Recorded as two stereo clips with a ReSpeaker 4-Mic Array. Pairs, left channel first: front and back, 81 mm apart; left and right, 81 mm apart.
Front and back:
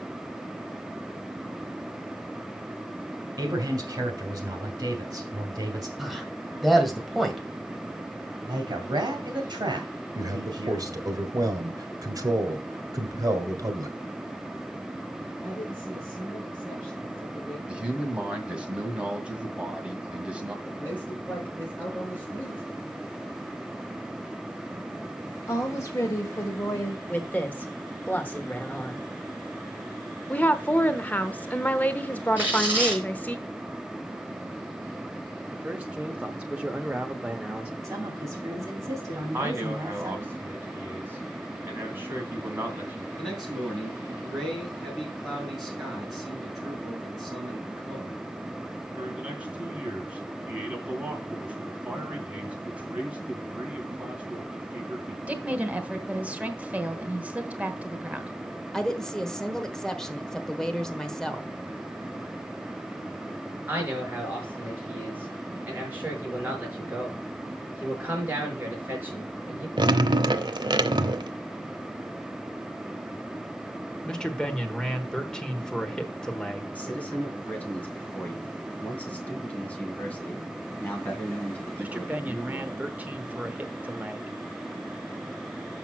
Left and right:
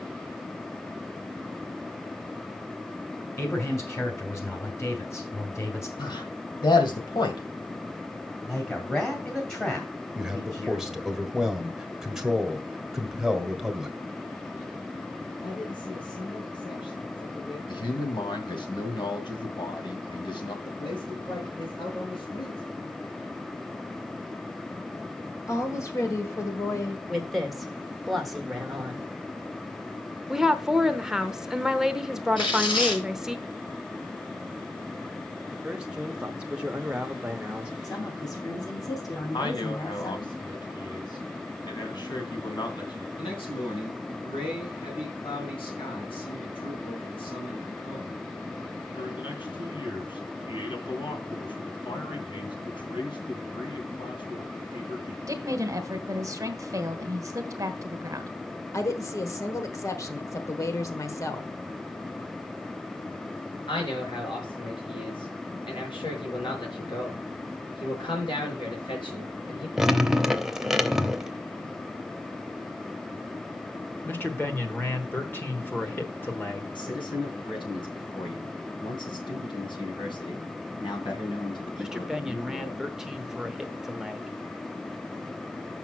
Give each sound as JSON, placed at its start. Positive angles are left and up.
{"t": 3.4, "sound": "a man speaking", "azimuth_deg": 145, "distance_m": 3.0}
{"t": 6.0, "sound": "a man speaking", "azimuth_deg": 90, "distance_m": 2.0}
{"t": 8.4, "sound": "a man speaking", "azimuth_deg": 160, "distance_m": 2.0}
{"t": 10.2, "sound": "a man speaking", "azimuth_deg": -170, "distance_m": 1.4}
{"t": 15.4, "sound": "a woman speaking", "azimuth_deg": 100, "distance_m": 4.0}
{"t": 17.7, "sound": "a man speaking", "azimuth_deg": 105, "distance_m": 2.0}
{"t": 20.6, "sound": "a man speaking", "azimuth_deg": 75, "distance_m": 4.5}
{"t": 25.5, "sound": "a woman speaking", "azimuth_deg": 45, "distance_m": 1.7}
{"t": 27.1, "sound": "a woman speaking", "azimuth_deg": 0, "distance_m": 1.5}
{"t": 30.3, "sound": "a woman speaking", "azimuth_deg": -20, "distance_m": 0.8}
{"t": 32.4, "sound": "tearing paper", "azimuth_deg": 110, "distance_m": 5.0}
{"t": 35.5, "sound": "a man speaking", "azimuth_deg": -140, "distance_m": 0.8}
{"t": 37.8, "sound": "a woman speaking", "azimuth_deg": 130, "distance_m": 3.5}
{"t": 39.3, "sound": "a man speaking", "azimuth_deg": 120, "distance_m": 2.5}
{"t": 43.2, "sound": "a man speaking", "azimuth_deg": 90, "distance_m": 5.5}
{"t": 49.0, "sound": "a man speaking", "azimuth_deg": 105, "distance_m": 3.0}
{"t": 55.3, "sound": "a woman speaking", "azimuth_deg": -115, "distance_m": 1.2}
{"t": 58.7, "sound": "a woman speaking", "azimuth_deg": 80, "distance_m": 1.2}
{"t": 63.7, "sound": "a man speaking", "azimuth_deg": 115, "distance_m": 4.5}
{"t": 69.8, "sound": "dripping", "azimuth_deg": -175, "distance_m": 0.7}
{"t": 74.0, "sound": "a man speaking", "azimuth_deg": 70, "distance_m": 1.4}
{"t": 76.8, "sound": "a man speaking", "azimuth_deg": 75, "distance_m": 2.5}
{"t": 81.8, "sound": "a man speaking", "azimuth_deg": -160, "distance_m": 0.9}